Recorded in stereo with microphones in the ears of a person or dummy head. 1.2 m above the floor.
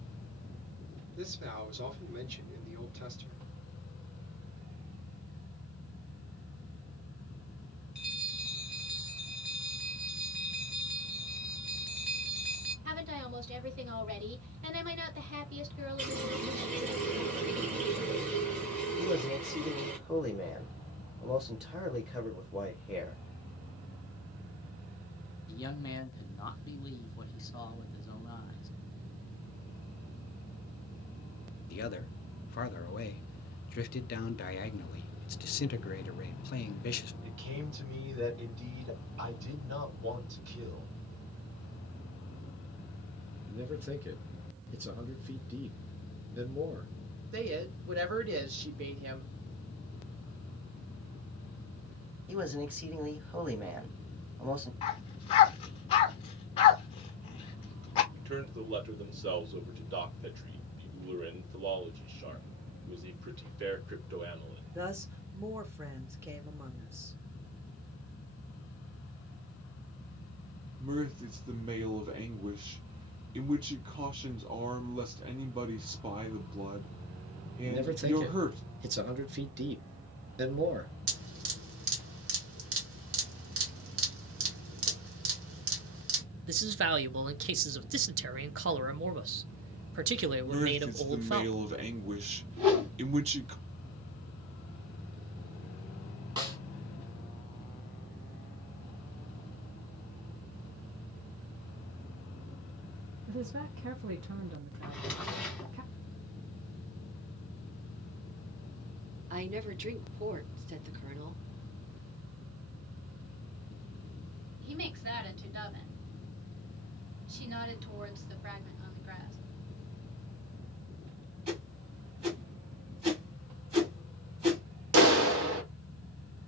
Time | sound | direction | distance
1.2 | a man speaking | 65° right (ahead or behind) | 2.5 m
8.0 | a bell | 10° right (ahead or behind) | 0.8 m
12.8 | a woman speaking | 45° right (ahead or behind) | 2 m
16.0 | a running tap | 45° right (ahead or behind) | 1.7 m
19.0 | a man speaking | 5° right (ahead or behind) | 0.8 m
25.5 | a man speaking | 15° left (ahead or behind) | 0.8 m
31.7 | a man speaking | 40° left (ahead or behind) | 0.5 m
37.2 | a man speaking | 65° right (ahead or behind) | 2.5 m
43.5 | a man speaking | 15° right (ahead or behind) | 1.3 m
47.3 | a woman speaking | 70° right (ahead or behind) | 1.0 m
52.3 | a man speaking | 10° right (ahead or behind) | 1.0 m
54.8 | a dog barking | 30° left (ahead or behind) | 0.6 m
58.1 | a man speaking | 65° right (ahead or behind) | 1.9 m
64.7 | a woman speaking | 15° right (ahead or behind) | 0.8 m
70.8 | a man speaking | 25° right (ahead or behind) | 0.6 m
77.7 | a man speaking | 55° right (ahead or behind) | 0.8 m
81.1 | dripping | 75° right (ahead or behind) | 1.4 m
86.5 | a man speaking | 60° right (ahead or behind) | 0.5 m
90.4 | a man speaking | 35° right (ahead or behind) | 0.6 m
92.6 | a whoosh | 35° right (ahead or behind) | 2.5 m
96.4 | a snare drum | 25° right (ahead or behind) | 1.0 m
103.3 | a woman speaking | 70° right (ahead or behind) | 0.8 m
104.8 | a drawer | centre (ahead or behind) | 1.0 m
109.3 | a woman speaking | 45° right (ahead or behind) | 0.8 m
114.6 | a woman speaking | 65° right (ahead or behind) | 2.5 m
121.5 | a whoosh | 35° right (ahead or behind) | 1.9 m
124.9 | a clap | 80° right | 1.2 m